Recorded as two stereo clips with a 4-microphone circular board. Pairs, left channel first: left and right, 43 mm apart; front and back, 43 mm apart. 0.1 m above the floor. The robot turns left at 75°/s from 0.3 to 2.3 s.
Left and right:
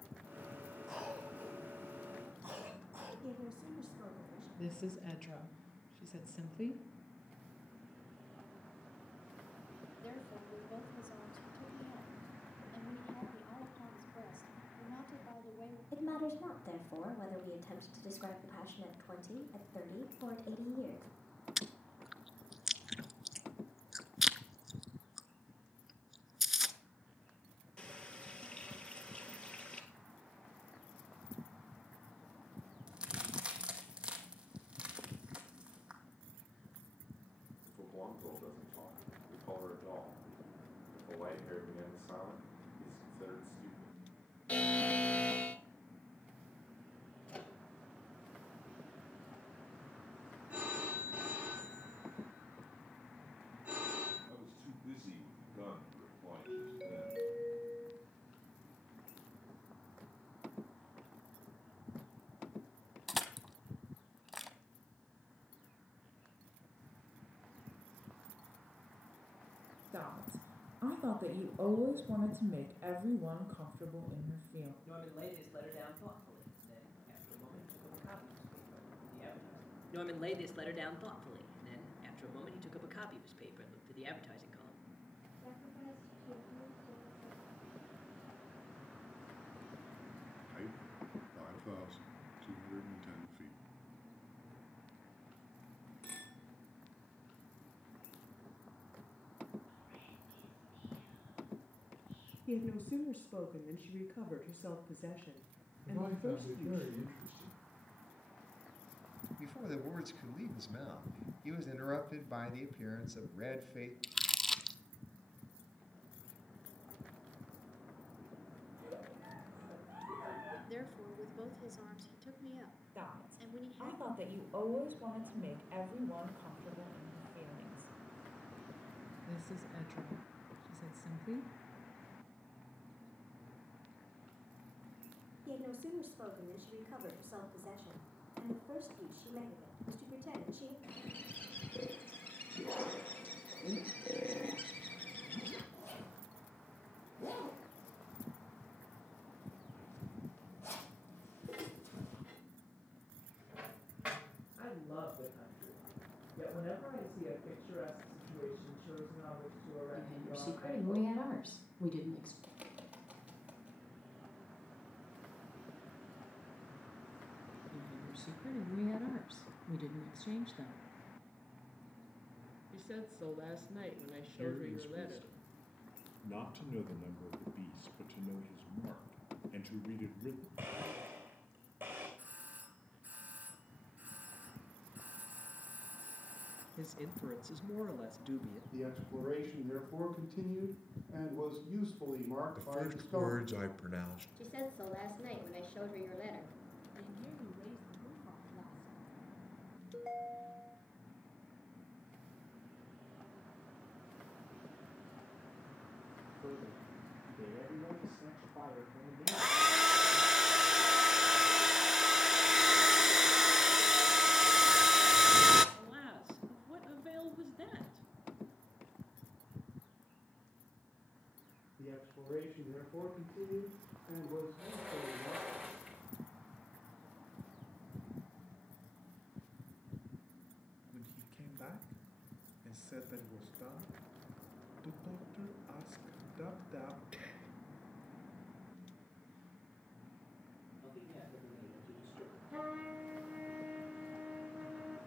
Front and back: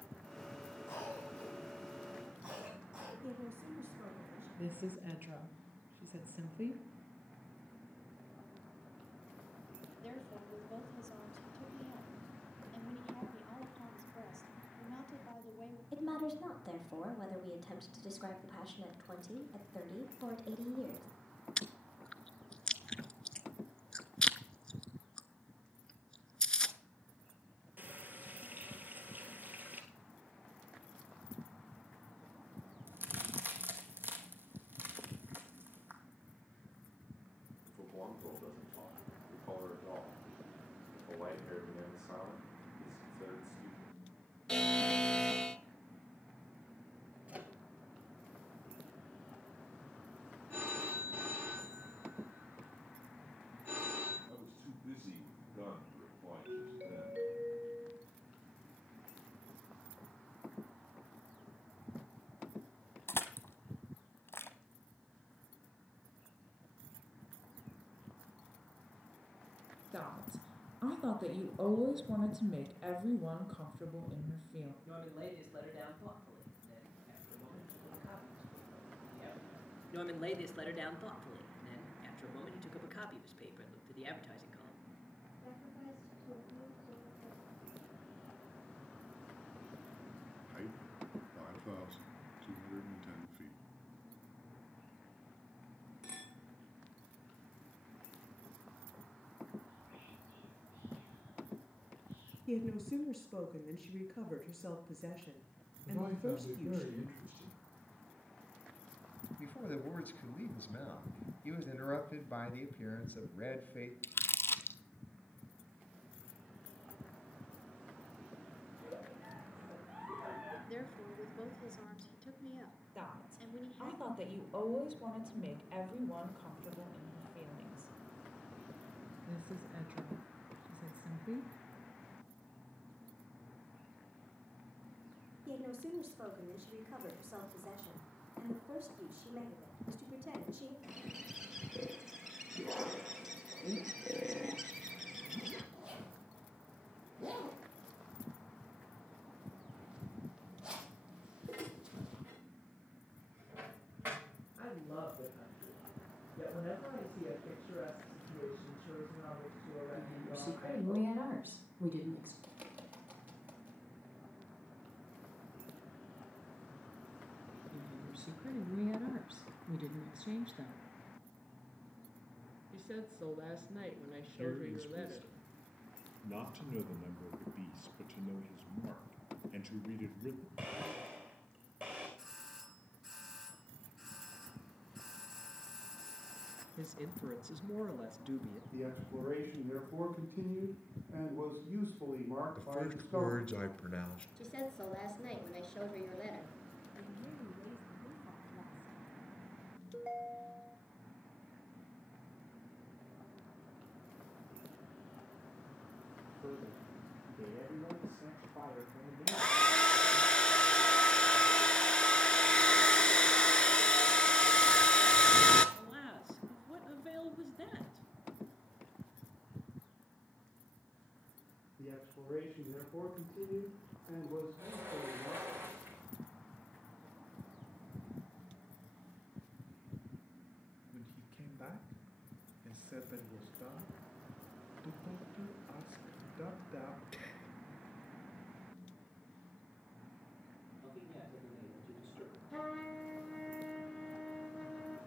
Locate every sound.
0.9 s a cough: 10° right, 5 m; by 3.1 s 120° right, 5 m
3.2 s a woman speaking: 160° right, 5 m
4.6 s a woman speaking: 160° left, 2 m
10.0 s a woman speaking: 75° left, 3 m
15.9 s a woman speaking: 90° left, 3.5 m
21.6 s chewing: 15° right, 0.5 m
27.8 s a running tap: 150° left, 1.8 m
32.9 s a crack: 150° right, 2.0 m
37.6 s a man speaking: 105° left, 7.5 m
44.5 s a buzzer: 70° left, 0.7 m
47.3 s a microwave: 140° left, 1.5 m
50.5 s a phone ringing: 145° right, 4.5 m
54.3 s a man speaking: 155° right, 6 m
56.5 s a doorbell: 165° right, 1.9 m
63.1 s crushing: 5° left, 1.0 m
69.9 s a woman speaking: 105° right, 3 m
74.8 s a man speaking: 125° left, 5 m
79.9 s a man speaking: 65° left, 1.8 m
85.4 s a woman speaking: 105° left, 7 m
90.5 s a man speaking: 145° right, 1.5 m
96.0 s a clink: 110° left, 5 m
99.7 s whispering: 135° left, 6 m
102.5 s a woman speaking: 85° left, 1.5 m
105.8 s a man speaking: 130° right, 4.5 m
109.4 s a man speaking: 15° left, 1.4 m
114.0 s crumpling: 10° left, 0.6 m
118.7 s a giggle: 110° right, 5.5 m
120.7 s a woman speaking: 5° left, 1.1 m
123.0 s a woman speaking: 125° right, 3 m
129.3 s a woman speaking: straight behind, 1.3 m
135.5 s a woman speaking: 135° right, 4.5 m
140.8 s a bird: 105° left, 2.5 m
145.7 s a zipper: 115° left, 5 m
151.5 s dishes clattering: 155° right, 7.5 m
154.6 s a woman speaking: 55° left, 4.5 m
159.9 s a woman speaking: 150° left, 5 m
162.4 s a bird: 145° right, 3 m
167.7 s a woman speaking: 145° left, 1.3 m
172.7 s a woman speaking: 145° right, 1.1 m
174.4 s a man speaking: 110° left, 2.5 m
180.6 s a blender: 125° right, 4 m
182.2 s a doorbell: 105° right, 2.5 m
186.8 s a man speaking: 145° left, 1.1 m
188.7 s a man speaking: 170° left, 5 m
192.5 s a man speaking: 10° left, 1.3 m
194.4 s a woman speaking: 65° left, 1.8 m
197.0 s a woman speaking: 160° left, 4 m
199.9 s a ringtone: 145° right, 1.0 m
206.2 s a man speaking: 165° right, 3.5 m
209.3 s a hair dryer: 20° right, 0.9 m
215.8 s a woman speaking: 115° right, 1.3 m
221.8 s a man speaking: 70° left, 4 m
224.6 s a sliding door: 175° right, 2.5 m
230.9 s a man speaking: 155° right, 1.4 m
237.1 s whispering: 65° right, 1.2 m
240.8 s a man speaking: 85° left, 9 m
242.5 s a trumpet: 75° right, 1.9 m